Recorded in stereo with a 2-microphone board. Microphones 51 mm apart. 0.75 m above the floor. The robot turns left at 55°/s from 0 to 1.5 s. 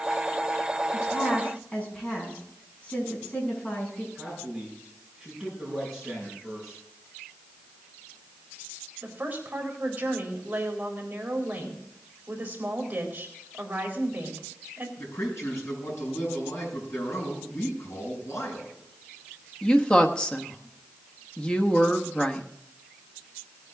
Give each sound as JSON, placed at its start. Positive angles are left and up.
{"t": 0.9, "sound": "a woman speaking", "side_deg": 60, "distance_m": 6.5}
{"t": 4.2, "sound": "a man speaking", "side_deg": 10, "distance_m": 8.0}
{"t": 9.0, "sound": "a woman speaking", "side_deg": -30, "distance_m": 4.0}
{"t": 15.0, "sound": "a man speaking", "side_deg": 65, "distance_m": 8.0}
{"t": 19.6, "sound": "a woman speaking", "side_deg": 20, "distance_m": 1.2}